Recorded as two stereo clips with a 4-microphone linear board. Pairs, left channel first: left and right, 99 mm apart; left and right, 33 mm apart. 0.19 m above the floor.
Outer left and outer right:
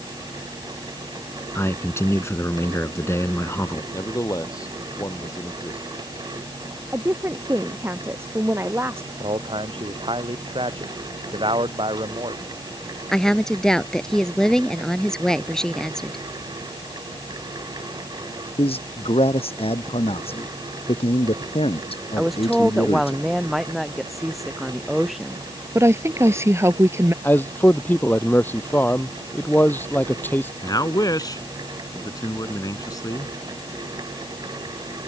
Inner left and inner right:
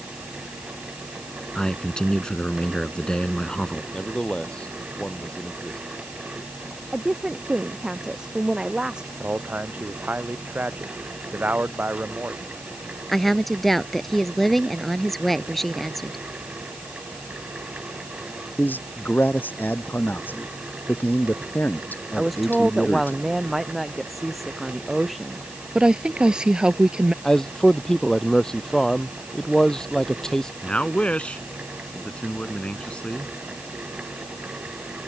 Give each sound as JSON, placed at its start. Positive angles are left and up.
{"t": 1.6, "sound": "a man speaking", "side_deg": 25}
{"t": 3.9, "sound": "a man speaking", "side_deg": 35}
{"t": 6.9, "sound": "a woman speaking", "side_deg": -25}
{"t": 9.2, "sound": "a man speaking", "side_deg": -60}
{"t": 13.1, "sound": "a woman speaking", "side_deg": 5}
{"t": 18.6, "sound": "a man speaking", "side_deg": 75}
{"t": 22.2, "sound": "a woman speaking", "side_deg": 0}
{"t": 25.8, "sound": "a woman speaking", "side_deg": -25}
{"t": 27.2, "sound": "a man speaking", "side_deg": 20}
{"t": 30.6, "sound": "a man speaking", "side_deg": 40}